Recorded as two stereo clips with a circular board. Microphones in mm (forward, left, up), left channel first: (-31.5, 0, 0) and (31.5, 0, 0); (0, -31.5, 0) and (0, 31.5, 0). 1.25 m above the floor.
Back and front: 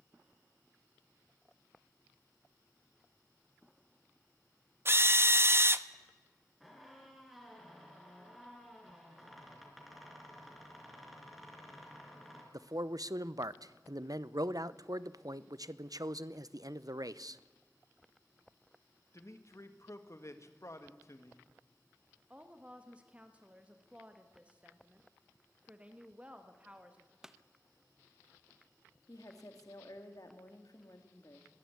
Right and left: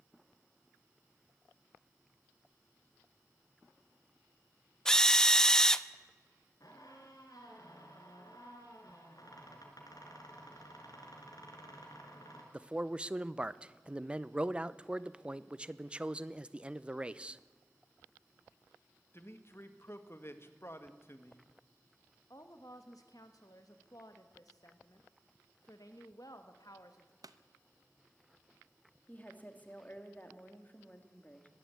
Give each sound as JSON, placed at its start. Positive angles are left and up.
{"t": 4.8, "sound": "a drill", "azimuth_deg": -15, "distance_m": 0.7}
{"t": 6.6, "sound": "a squeak", "azimuth_deg": -90, "distance_m": 4.0}
{"t": 12.5, "sound": "a man speaking", "azimuth_deg": 15, "distance_m": 0.7}
{"t": 19.1, "sound": "a man speaking", "azimuth_deg": -140, "distance_m": 1.7}
{"t": 22.3, "sound": "a woman speaking", "azimuth_deg": -70, "distance_m": 1.4}
{"t": 27.2, "sound": "a pop", "azimuth_deg": 80, "distance_m": 0.8}
{"t": 29.1, "sound": "a woman speaking", "azimuth_deg": -155, "distance_m": 2.5}